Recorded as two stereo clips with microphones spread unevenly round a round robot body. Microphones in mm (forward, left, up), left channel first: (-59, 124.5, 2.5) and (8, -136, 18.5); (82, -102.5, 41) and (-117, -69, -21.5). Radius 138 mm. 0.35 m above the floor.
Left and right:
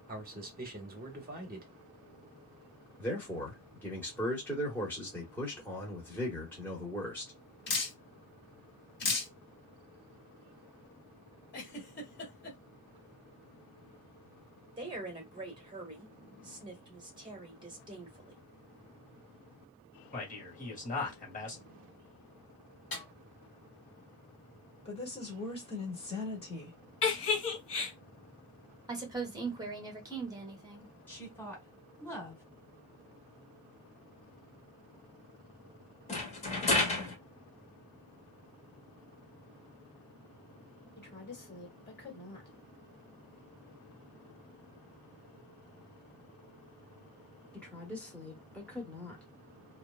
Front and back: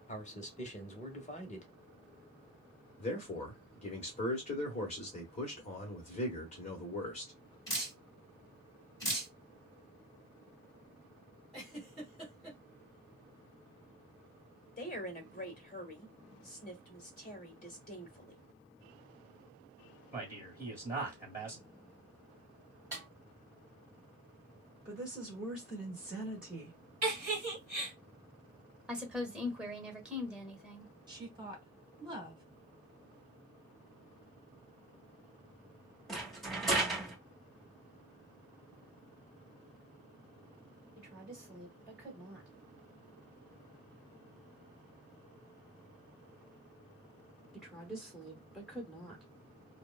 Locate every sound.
0.1 s a man speaking: 65° right, 0.9 m
3.0 s a man speaking: 40° left, 1.0 m
7.7 s dripping: 80° left, 1.7 m
11.5 s a giggle: 100° left, 1.6 m
14.8 s a woman speaking: 20° right, 1.1 m
20.1 s a man speaking: 130° left, 1.7 m
22.9 s a snare drum: 120° left, 1.9 m
24.9 s a woman speaking: 130° left, 1.5 m
27.0 s a giggle: 125° left, 1.8 m
28.9 s a woman speaking: 145° right, 1.0 m
31.1 s a woman speaking: straight behind, 1.4 m
36.1 s a rattle: 110° left, 1.0 m
41.0 s a woman speaking: 110° left, 1.7 m
47.5 s a woman speaking: 170° left, 1.1 m